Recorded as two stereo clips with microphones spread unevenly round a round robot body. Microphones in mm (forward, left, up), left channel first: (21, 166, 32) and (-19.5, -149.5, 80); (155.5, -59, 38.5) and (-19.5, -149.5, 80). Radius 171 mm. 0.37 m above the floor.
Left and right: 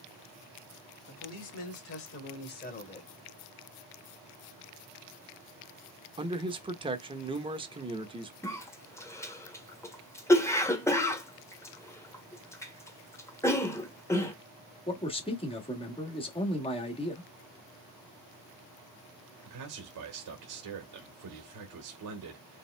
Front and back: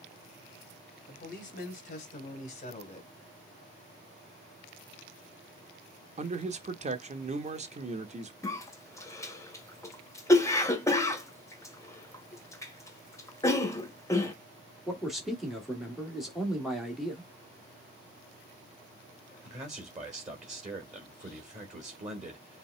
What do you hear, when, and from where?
1.1 s a man speaking: 65° left, 2.5 m; by 3.1 s 25° left, 1.3 m
6.2 s a man speaking: 170° right, 0.8 m
8.4 s a cough: 30° left, 1.3 m
14.9 s a man speaking: 95° left, 1.5 m
19.4 s a man speaking: 100° right, 1.5 m